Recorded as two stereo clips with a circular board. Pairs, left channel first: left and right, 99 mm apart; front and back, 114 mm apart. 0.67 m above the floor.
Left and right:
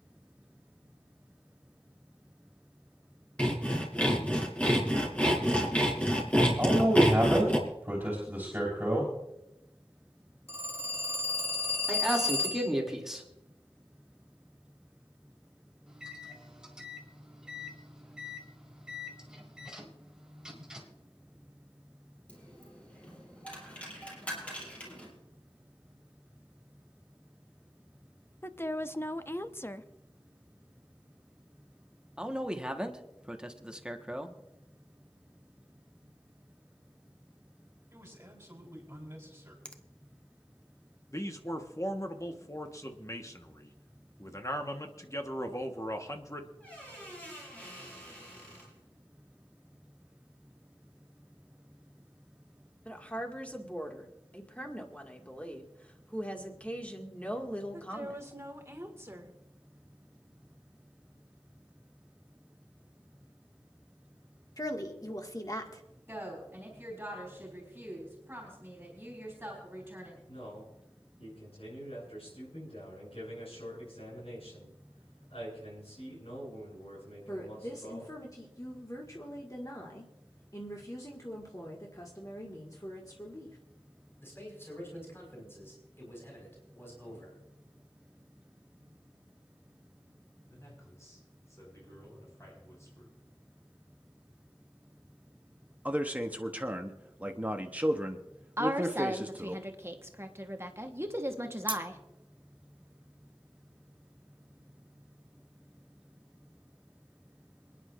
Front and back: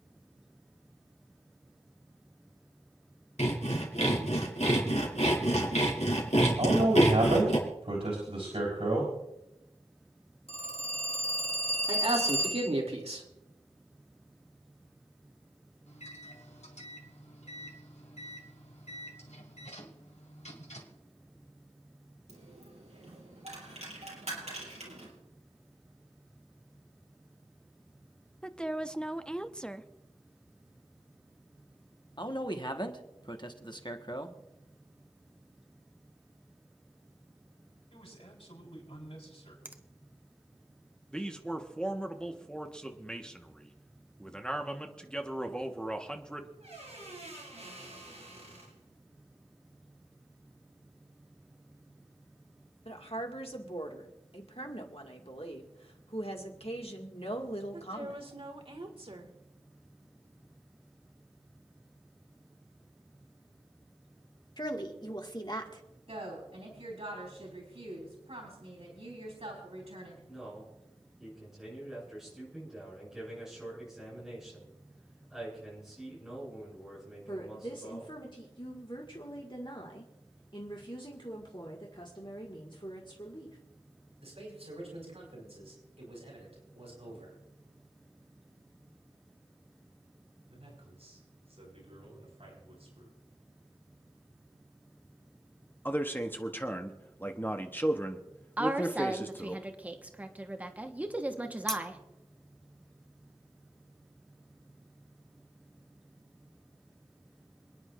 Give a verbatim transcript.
Oh, no, we haven't, protested the Scarecrow. I asked him to give me a piece. But there was no answer. Oh, no, we haven't, protested the Scarecrow. It was absolutely unnecessary. These were formidable forts of masonry, with an armament together of over a hundred... But it harbors a boarder, a permanent one, I believe, who has occasioned no little but comment. There was no answer. Surely you will see that. Go, and if your daughter should refuse, promise me that you yourself will return it. No, he continued after stooping down and giving a short examination. I can see no wound worth making a fuss about. For this infirmity you virtually deny in refusing to employ the customary means for its relief. The spate of Sir Richmond's confidences, it was evident, was over. The necklace, said the girl in a frightened whisper. Other saints were turned, like naughty children, Our with their faces to the three hundred cakes, corrected Rebecca. You did as much as I.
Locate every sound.
3.4 s sawing: 15° left, 3.5 m
6.6 s a man speaking: 160° right, 3.5 m
10.5 s a phone ringing: 25° right, 2 m
11.9 s a man speaking: 175° right, 2.5 m
15.9 s a microwave: 5° right, 2 m
22.3 s a dropped coin: 165° left, 4.5 m
28.4 s a woman speaking: 70° left, 0.6 m
32.2 s a man speaking: 10° right, 1.2 m
37.9 s a man speaking: 30° right, 4 m
39.6 s a finger snap: 145° left, 0.9 m
41.1 s a man speaking: 75° left, 1.2 m
46.6 s a squeak: 165° left, 8.5 m
52.9 s a woman speaking: 15° left, 1.9 m
57.7 s a woman speaking: 150° right, 1.9 m
64.6 s a woman speaking: 45° left, 1.8 m
66.1 s a woman speaking: 160° right, 4 m
70.3 s a man speaking: 95° left, 7 m
77.3 s a woman speaking: 40° left, 1.9 m
84.2 s a man speaking: 155° left, 5 m
90.5 s a man speaking: 150° left, 8.5 m
95.8 s a man speaking: 40° right, 0.8 m
98.6 s a woman speaking: 115° right, 1.1 m
101.7 s scissors: 85° right, 0.8 m